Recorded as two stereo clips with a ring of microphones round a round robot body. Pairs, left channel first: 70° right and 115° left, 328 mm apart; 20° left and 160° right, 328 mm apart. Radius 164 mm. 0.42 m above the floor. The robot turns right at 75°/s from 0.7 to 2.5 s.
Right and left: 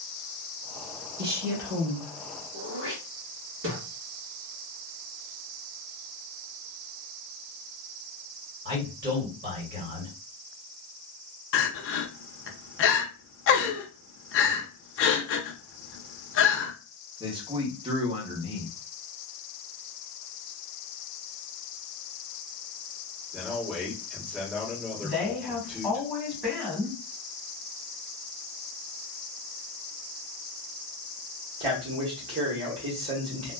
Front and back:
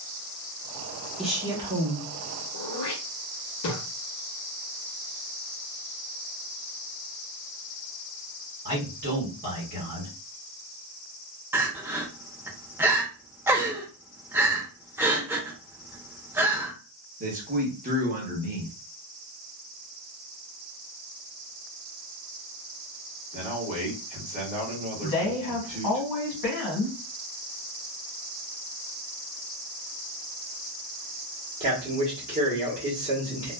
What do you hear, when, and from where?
1.2 s a woman speaking: 110° left, 0.9 m; by 2.1 s 175° left, 0.9 m
2.5 s throat clearing: 65° left, 0.7 m
8.7 s a man speaking: 150° left, 1.7 m
11.5 s crying: 80° right, 0.5 m
17.2 s a man speaking: 170° left, 0.9 m
23.3 s a man speaking: 165° right, 1.2 m
25.0 s a woman speaking: 25° left, 1.3 m
31.6 s a man speaking: 150° left, 1.0 m